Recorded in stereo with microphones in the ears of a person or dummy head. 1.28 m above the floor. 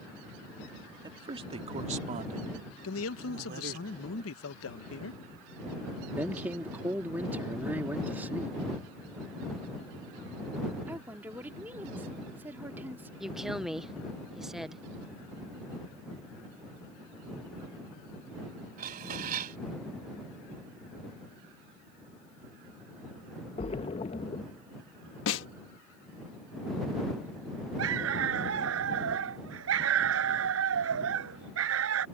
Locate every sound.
1.0 s a man speaking: 25° right (ahead or behind); by 3.8 s 55° right (ahead or behind)
2.8 s a man speaking: 75° left (ahead or behind)
6.1 s a man speaking: 10° right (ahead or behind)
10.9 s a woman speaking: 15° right (ahead or behind)
13.2 s a woman speaking: 5° right (ahead or behind)
18.8 s dishes clattering: 50° right (ahead or behind)
23.6 s a splash: 30° left (ahead or behind)
25.3 s a snare drum: 70° left (ahead or behind)
27.8 s a dog barking: 85° right